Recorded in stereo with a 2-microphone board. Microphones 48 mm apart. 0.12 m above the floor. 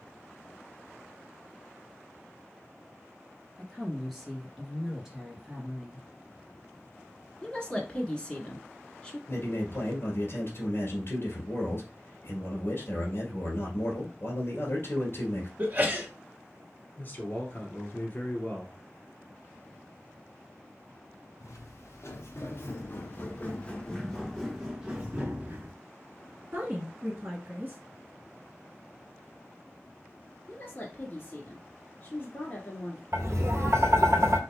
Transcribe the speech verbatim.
I come, you see, of a military family. You must let Piggy see them. She may be made plain by the attempt to imagine two different worlds, in one of which there are men who are not mortal, while in the other two and two make... Mister Walcott knows me very well. Fine, replied Grace. You must let Piggy see them. She's got up and wonderful.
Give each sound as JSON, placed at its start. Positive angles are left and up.
{"t": 3.6, "sound": "a woman speaking", "side_deg": 0, "distance_m": 2.5}
{"t": 7.4, "sound": "a woman speaking", "side_deg": 15, "distance_m": 1.2}
{"t": 9.3, "sound": "a man speaking", "side_deg": 45, "distance_m": 2.0}
{"t": 15.6, "sound": "a sneeze", "side_deg": -35, "distance_m": 1.3}
{"t": 17.0, "sound": "a man speaking", "side_deg": 35, "distance_m": 1.9}
{"t": 21.4, "sound": "footsteps", "side_deg": 65, "distance_m": 1.8}
{"t": 26.5, "sound": "a woman speaking", "side_deg": -40, "distance_m": 2.0}
{"t": 30.5, "sound": "a woman speaking", "side_deg": 30, "distance_m": 1.3}
{"t": 33.1, "sound": "tapping", "side_deg": -65, "distance_m": 0.9}